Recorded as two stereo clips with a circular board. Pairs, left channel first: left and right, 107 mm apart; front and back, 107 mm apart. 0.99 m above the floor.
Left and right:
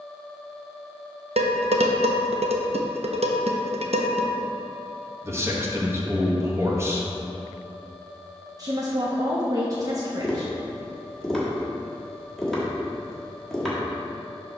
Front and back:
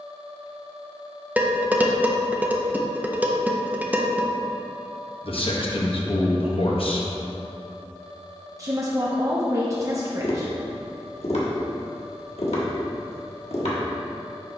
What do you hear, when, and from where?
1.4 s dishes clattering: 105° right, 0.6 m
5.2 s a man speaking: 25° right, 1.1 m
8.6 s a woman speaking: 130° right, 0.6 m
10.2 s tapping: 5° left, 1.3 m